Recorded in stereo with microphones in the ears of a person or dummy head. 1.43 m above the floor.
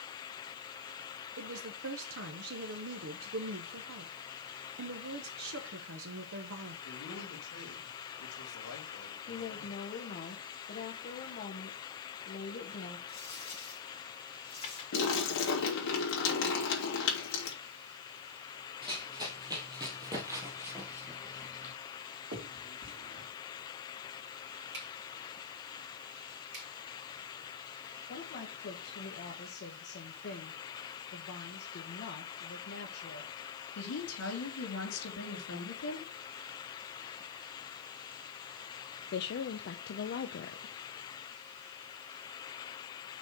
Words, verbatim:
It was the first time she had alluded to the need for help, and the words shook her cousin with their violence. They ruined the tree, which was the lifeboat. He made no remark, but after a moment, laid it down. One of my clerks from the office said the same thing. The vines did not look natural. Did he tell you he wants to bring a friend with him? Fisher went back to the library.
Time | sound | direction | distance
1.4 | a woman speaking | 70° right (ahead or behind) | 1.0 m
6.8 | a man speaking | 80° left | 3 m
9.3 | a woman speaking | 40° left (ahead or behind) | 1.2 m
13.1 | a dropped coin | 30° left (ahead or behind) | 4 m
14.9 | a splash | 65° left (ahead or behind) | 2.5 m
18.8 | running footsteps | 25° right (ahead or behind) | 3 m
22.3 | a finger snap | 65° right (ahead or behind) | 3 m
28.1 | a woman speaking | 50° left (ahead or behind) | 1.7 m
33.8 | a woman speaking | 85° left | 3.5 m
39.1 | a woman speaking | 50° left (ahead or behind) | 0.6 m